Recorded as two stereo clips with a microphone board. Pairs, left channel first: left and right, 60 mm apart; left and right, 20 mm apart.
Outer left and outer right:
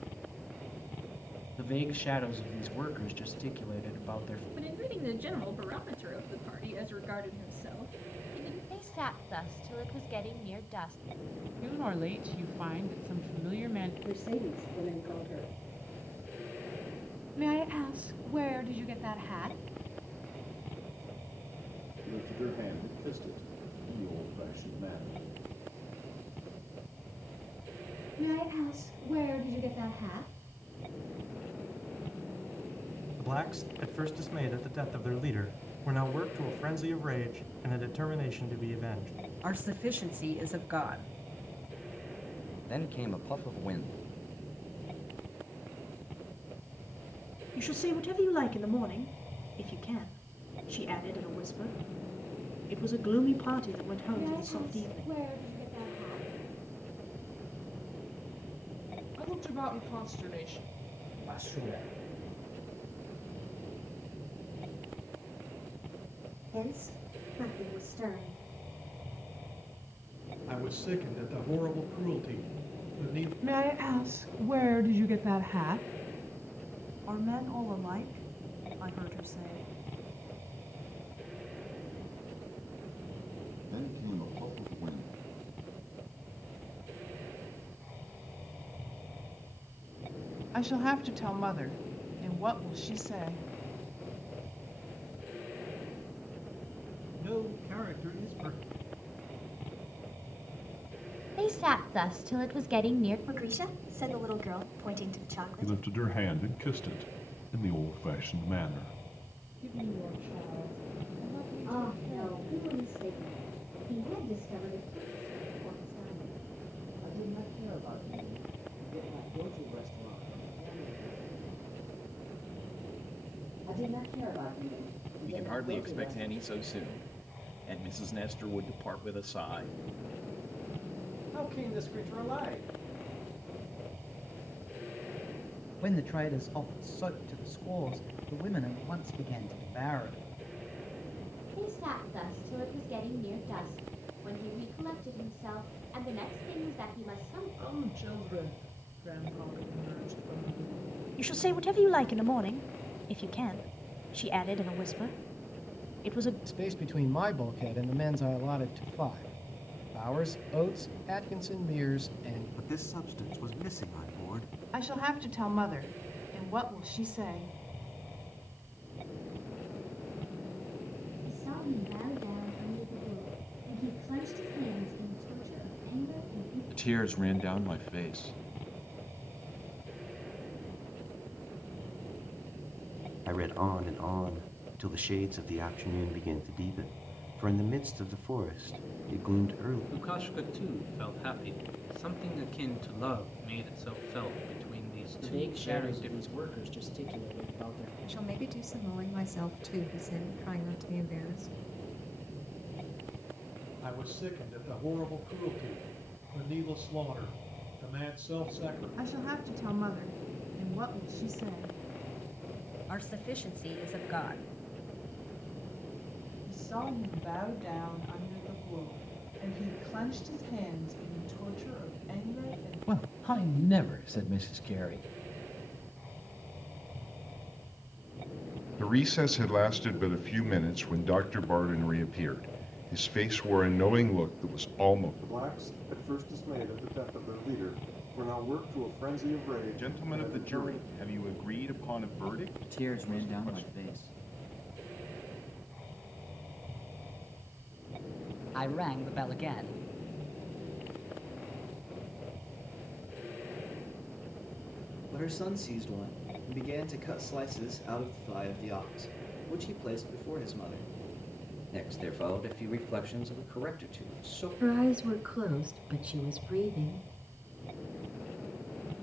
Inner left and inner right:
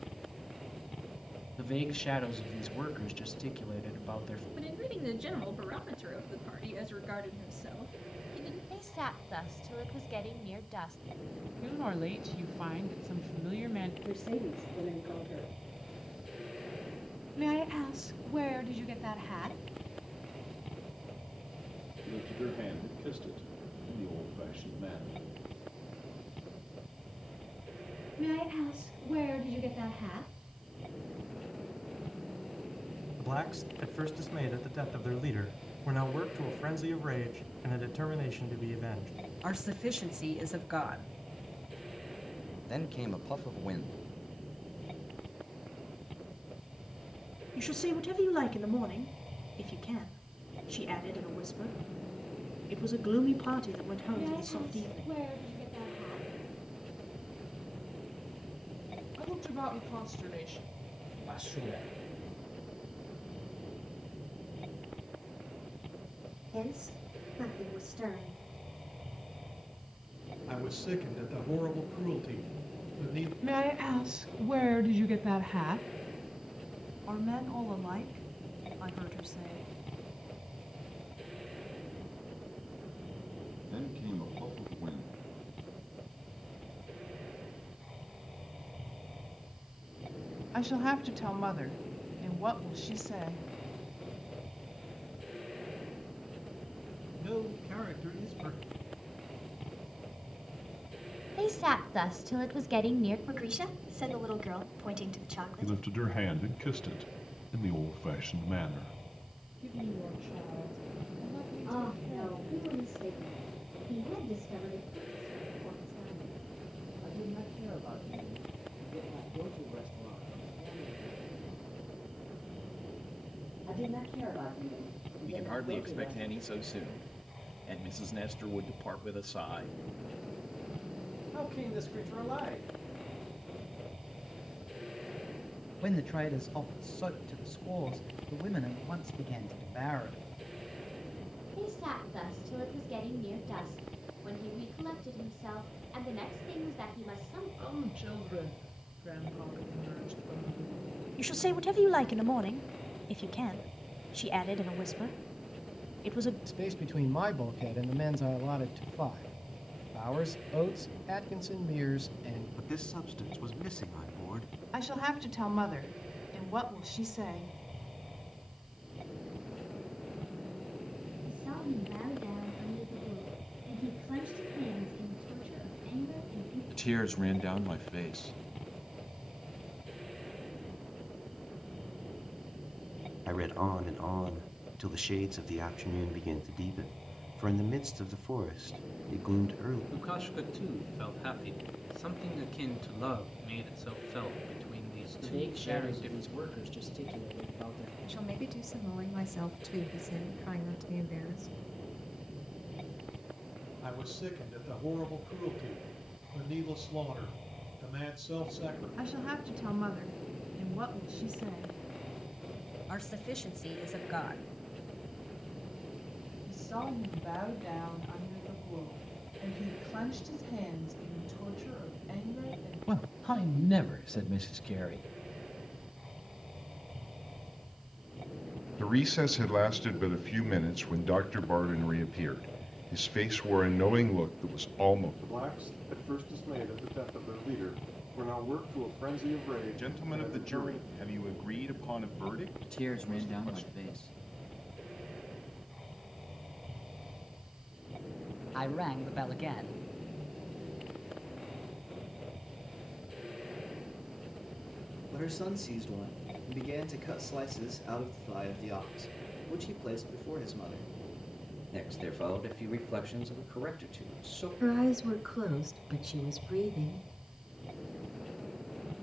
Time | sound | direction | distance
1.6 | a man speaking | 25° left (ahead or behind) | 1.7 m
4.6 | a woman speaking | 30° right (ahead or behind) | 3 m
8.7 | a woman speaking | 20° left (ahead or behind) | 1.0 m
11.6 | a woman speaking | 20° right (ahead or behind) | 1.0 m
14.0 | a woman speaking | 10° left (ahead or behind) | 4 m
17.4 | a woman speaking | 25° right (ahead or behind) | 1.5 m
22.1 | a man speaking | 60° right (ahead or behind) | 7.5 m
28.2 | a woman speaking | 55° right (ahead or behind) | 4.5 m
33.2 | a man speaking | 10° right (ahead or behind) | 1.6 m
39.4 | a woman speaking | 30° right (ahead or behind) | 1.6 m
42.7 | a man speaking | 25° left (ahead or behind) | 1.0 m
47.6 | a woman speaking | 20° left (ahead or behind) | 3 m
54.1 | a woman speaking | 45° right (ahead or behind) | 5.5 m
59.2 | a woman speaking | centre (ahead or behind) | 4.5 m
61.2 | a man speaking | 40° right (ahead or behind) | 4 m
66.5 | a woman speaking | 35° right (ahead or behind) | 9 m
70.5 | a man speaking | 20° right (ahead or behind) | 5 m
73.4 | a woman speaking | 45° right (ahead or behind) | 1.2 m
77.1 | a woman speaking | 45° right (ahead or behind) | 2 m
83.7 | a man speaking | 80° right | 8.5 m
90.5 | a woman speaking | 5° right (ahead or behind) | 1.3 m
97.2 | a man speaking | 35° right (ahead or behind) | 2.5 m
101.4 | a woman speaking | 15° right (ahead or behind) | 1.2 m
103.3 | a woman speaking | 45° right (ahead or behind) | 2.5 m
105.6 | a man speaking | 30° left (ahead or behind) | 1.3 m
109.6 | a woman speaking | 30° right (ahead or behind) | 5.5 m
111.7 | a woman speaking | 20° right (ahead or behind) | 9 m
117.0 | a woman speaking | 70° right (ahead or behind) | 7.5 m
123.7 | a woman speaking | 75° right (ahead or behind) | 5.5 m
125.3 | a man speaking | 10° left (ahead or behind) | 1.2 m
131.3 | a man speaking | 5° right (ahead or behind) | 9.5 m
135.8 | a man speaking | 25° left (ahead or behind) | 1.2 m
141.6 | a woman speaking | 30° right (ahead or behind) | 6.5 m
147.6 | a woman speaking | 60° right (ahead or behind) | 3 m
151.2 | a woman speaking | 15° left (ahead or behind) | 1.0 m
156.5 | a man speaking | 5° left (ahead or behind) | 1.1 m
162.6 | a man speaking | 50° left (ahead or behind) | 2 m
164.7 | a woman speaking | 25° right (ahead or behind) | 1.8 m
171.2 | a woman speaking | 75° right (ahead or behind) | 7 m
176.7 | a man speaking | 15° left (ahead or behind) | 1.1 m
183.3 | a man speaking | 30° right (ahead or behind) | 1.4 m
189.9 | a man speaking | 15° left (ahead or behind) | 2.5 m
195.2 | a man speaking | centre (ahead or behind) | 5.5 m
198.0 | a woman speaking | centre (ahead or behind) | 2.5 m
203.8 | a man speaking | 25° right (ahead or behind) | 7.5 m
209.0 | a woman speaking | 60° right (ahead or behind) | 3 m
212.9 | a woman speaking | 20° left (ahead or behind) | 1.0 m
216.5 | a woman speaking | 5° left (ahead or behind) | 9.5 m
222.9 | a man speaking | 20° left (ahead or behind) | 1.4 m
228.8 | a man speaking | 5° left (ahead or behind) | 1.2 m
235.2 | a man speaking | 70° right (ahead or behind) | 9 m
239.8 | a man speaking | 30° left (ahead or behind) | 1.6 m
242.6 | a man speaking | 35° left (ahead or behind) | 1.4 m
248.5 | a man speaking | 10° left (ahead or behind) | 1.2 m
255.1 | a man speaking | 10° left (ahead or behind) | 4.5 m
261.7 | a man speaking | 5° left (ahead or behind) | 4.5 m
264.6 | a woman speaking | 20° right (ahead or behind) | 2.5 m